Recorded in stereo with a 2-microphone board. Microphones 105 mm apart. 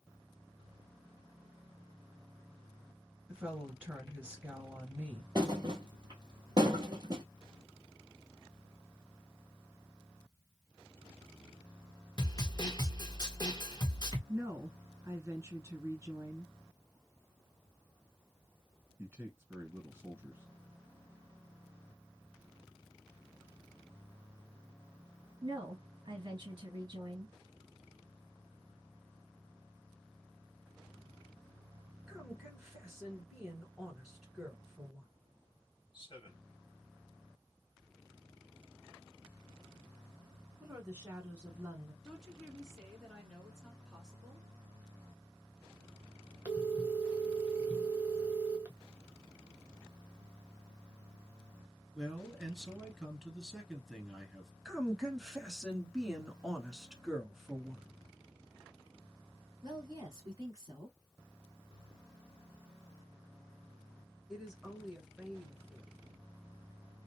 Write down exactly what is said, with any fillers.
The fellow turned his scowl on me. No, I ventured to rejoin. He takes very little soldiers. No, I ventured to rejoin. Come, confess and be an honest girl for one. Seven. What are the shadows of London? Don't you hear me say that I know it's not possible? Well, and so I come to the second thing I have. Come, confess and be an honest girl for one. Well, yes, we think so. It is only a feigned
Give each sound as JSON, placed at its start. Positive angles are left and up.
{"t": 3.3, "sound": "a woman speaking", "side_deg": -15, "distance_m": 1.8}
{"t": 5.3, "sound": "a thud", "side_deg": -40, "distance_m": 1.0}
{"t": 12.2, "sound": "a snare drum", "side_deg": 40, "distance_m": 0.9}
{"t": 14.3, "sound": "a woman speaking", "side_deg": -25, "distance_m": 1.3}
{"t": 19.0, "sound": "a man speaking", "side_deg": -20, "distance_m": 1.3}
{"t": 25.4, "sound": "a woman speaking", "side_deg": -45, "distance_m": 1.8}
{"t": 32.1, "sound": "a woman speaking", "side_deg": -5, "distance_m": 1.2}
{"t": 35.9, "sound": "a man speaking", "side_deg": 50, "distance_m": 1.8}
{"t": 40.6, "sound": "a woman speaking", "side_deg": -20, "distance_m": 1.1}
{"t": 42.0, "sound": "a woman speaking", "side_deg": 0, "distance_m": 1.8}
{"t": 46.5, "sound": "a phone ringing", "side_deg": -15, "distance_m": 1.0}
{"t": 52.0, "sound": "a man speaking", "side_deg": 0, "distance_m": 1.4}
{"t": 54.6, "sound": "a woman speaking", "side_deg": -5, "distance_m": 1.1}
{"t": 59.6, "sound": "a woman speaking", "side_deg": -35, "distance_m": 1.7}
{"t": 64.3, "sound": "a woman speaking", "side_deg": -5, "distance_m": 1.2}